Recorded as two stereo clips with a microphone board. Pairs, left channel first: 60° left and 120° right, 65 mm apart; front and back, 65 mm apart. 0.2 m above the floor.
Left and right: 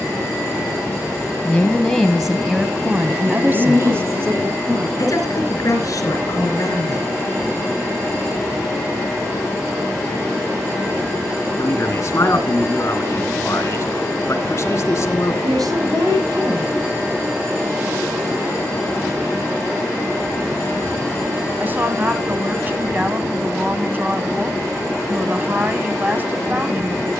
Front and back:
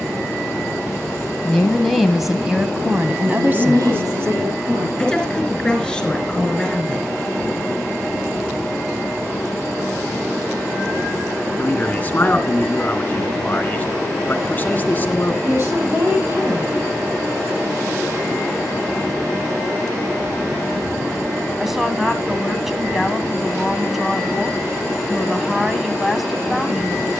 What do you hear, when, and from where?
1.4 s a woman speaking: 50° left, 1.1 m; by 4.3 s 145° right, 1.6 m
3.3 s a woman speaking: 165° right, 7.5 m
5.0 s a woman speaking: 80° left, 4 m
11.6 s a man speaking: 50° left, 2.5 m
15.4 s a woman speaking: 125° right, 8.5 m
21.6 s a woman speaking: 95° right, 1.2 m